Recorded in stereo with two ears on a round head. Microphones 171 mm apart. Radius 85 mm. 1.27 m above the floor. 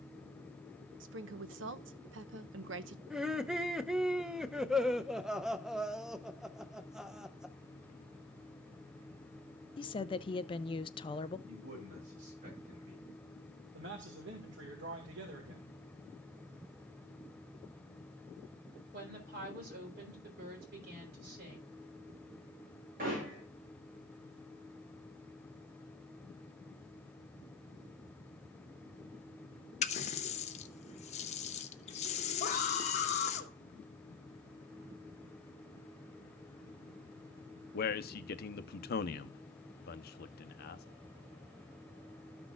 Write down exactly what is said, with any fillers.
Sprinkle with salt, pepper, and grated... He said that he had been used tolerable. You wouldn't have suspected me. The masses of infantry are drawing together again. When the pie was opened, the birds began to sing. Where is he getting the plutonium? Von Schlichten asked.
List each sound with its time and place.
1.0 s a woman speaking: 70° right (ahead or behind), 0.7 m
3.1 s laughter: 5° right (ahead or behind), 0.6 m
9.8 s a woman speaking: 25° left (ahead or behind), 0.5 m
11.5 s a man speaking: 45° right (ahead or behind), 5 m
13.7 s a man speaking: 65° right (ahead or behind), 2 m
18.9 s a woman speaking: 55° right (ahead or behind), 4 m
23.0 s hammering: 45° right (ahead or behind), 7 m
29.8 s a running tap: 35° left (ahead or behind), 0.8 m
32.4 s a scream: 45° left (ahead or behind), 3.5 m
37.7 s a man speaking: 55° left (ahead or behind), 0.7 m